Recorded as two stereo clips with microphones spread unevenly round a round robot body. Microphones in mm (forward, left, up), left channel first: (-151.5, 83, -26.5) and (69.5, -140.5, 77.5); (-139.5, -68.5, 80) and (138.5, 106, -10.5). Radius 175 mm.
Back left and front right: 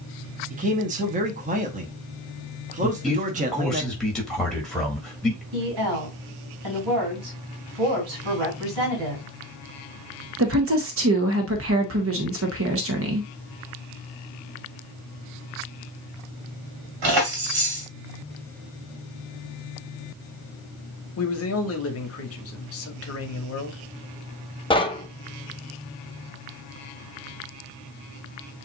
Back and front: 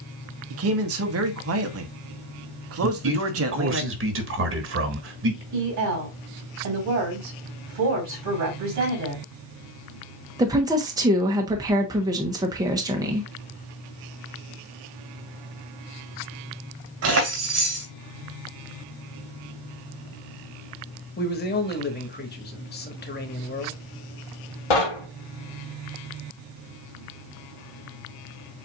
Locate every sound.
0.5 s a man speaking: 30° left, 1.0 m
2.8 s a man speaking: 60° left, 1.4 m
5.5 s a woman speaking: 5° right, 3.5 m
10.4 s a woman speaking: straight ahead, 0.9 m
17.0 s keys jangling: 15° right, 2 m
21.2 s a man speaking: 145° left, 1.4 m
24.7 s knocking: 160° right, 1.1 m